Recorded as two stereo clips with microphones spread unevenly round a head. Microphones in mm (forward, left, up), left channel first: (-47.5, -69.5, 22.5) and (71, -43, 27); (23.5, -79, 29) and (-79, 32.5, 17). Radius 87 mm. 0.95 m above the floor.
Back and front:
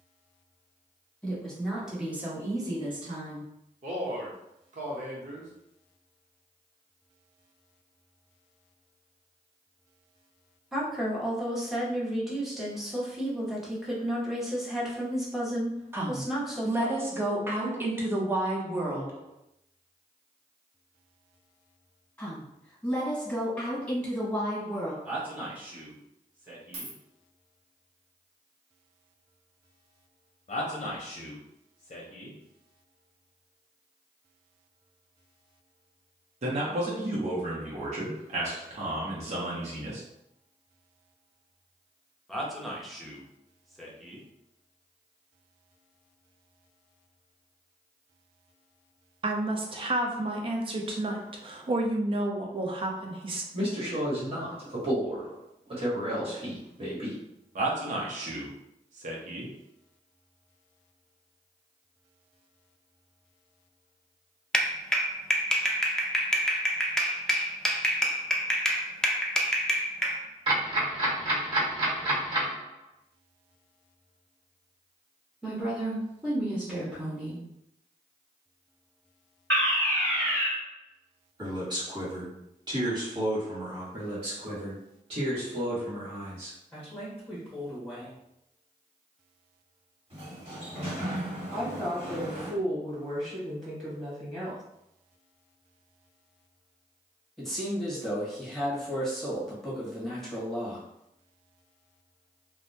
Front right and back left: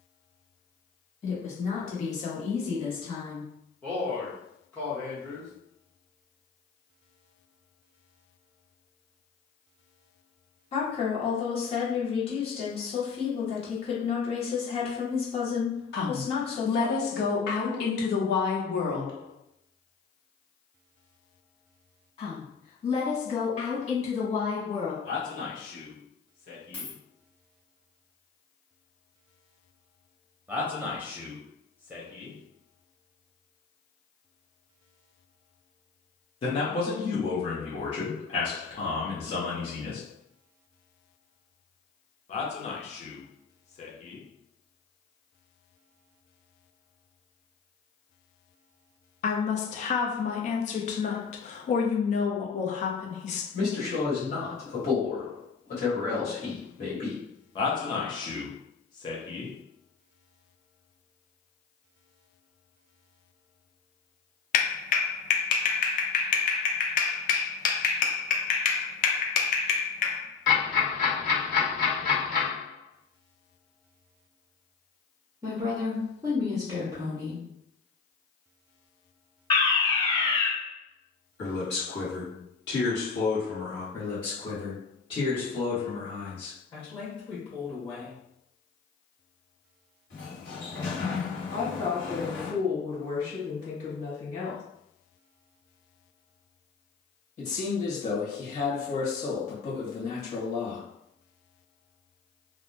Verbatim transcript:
But it was not to be so easy this time. Board, called Andrews. Parker, although sadly reduced and so feeble that he could not raise his head from his bosom, Come, was not so let far. us go out into the wide world. Come, let us go out into the wide world. That's a nice shoe, said he. That's a nice shoe, said he. Then that wasn't you over in the orchard? Asked Tom in some uneasiness. That's a nice shoe, said he. I must have my answer tonight, or you know what will happen. He's... Mister Shaw is not a bore, whatever else he may be. That's a nice shoe, said he. My brother, lend me a spare pony. Her lips quivered. Tears flowed from her eyes. Her lips quivered. Tears flowed from her eyes. At length we pulled away. I thought that a fool would worship and think of nothing else. It seemed as though he had for a soul the book of the natural law.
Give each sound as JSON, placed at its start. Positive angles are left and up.
{"t": 1.2, "sound": "a woman speaking", "azimuth_deg": -90, "distance_m": 1.4}
{"t": 3.8, "sound": "a man speaking", "azimuth_deg": 35, "distance_m": 0.8}
{"t": 10.7, "sound": "a woman speaking", "azimuth_deg": -75, "distance_m": 0.9}
{"t": 15.9, "sound": "a woman speaking", "azimuth_deg": -60, "distance_m": 0.8}
{"t": 22.2, "sound": "a woman speaking", "azimuth_deg": -90, "distance_m": 1.4}
{"t": 25.0, "sound": "a man speaking", "azimuth_deg": -65, "distance_m": 1.4}
{"t": 26.7, "sound": "a dropped coin", "azimuth_deg": 25, "distance_m": 0.5}
{"t": 30.5, "sound": "a man speaking", "azimuth_deg": -150, "distance_m": 0.6}
{"t": 36.4, "sound": "a man speaking", "azimuth_deg": 5, "distance_m": 0.7}
{"t": 42.3, "sound": "a man speaking", "azimuth_deg": -80, "distance_m": 0.8}
{"t": 49.2, "sound": "a woman speaking", "azimuth_deg": -20, "distance_m": 0.5}
{"t": 53.5, "sound": "a man speaking", "azimuth_deg": -15, "distance_m": 1.4}
{"t": 57.5, "sound": "a man speaking", "azimuth_deg": 15, "distance_m": 0.6}
{"t": 64.5, "sound": "a clap", "azimuth_deg": -80, "distance_m": 0.5}
{"t": 70.5, "sound": "ticking", "azimuth_deg": -30, "distance_m": 1.4}
{"t": 75.4, "sound": "a woman speaking", "azimuth_deg": 90, "distance_m": 0.6}
{"t": 79.5, "sound": "a fire alarm", "azimuth_deg": -100, "distance_m": 1.6}
{"t": 81.4, "sound": "a man speaking", "azimuth_deg": -45, "distance_m": 1.3}
{"t": 83.9, "sound": "a man speaking", "azimuth_deg": 5, "distance_m": 1.0}
{"t": 86.7, "sound": "a woman speaking", "azimuth_deg": -95, "distance_m": 0.9}
{"t": 90.1, "sound": "a sliding door", "azimuth_deg": -30, "distance_m": 1.4}
{"t": 91.5, "sound": "a woman speaking", "azimuth_deg": -80, "distance_m": 1.3}
{"t": 97.4, "sound": "a man speaking", "azimuth_deg": -80, "distance_m": 1.3}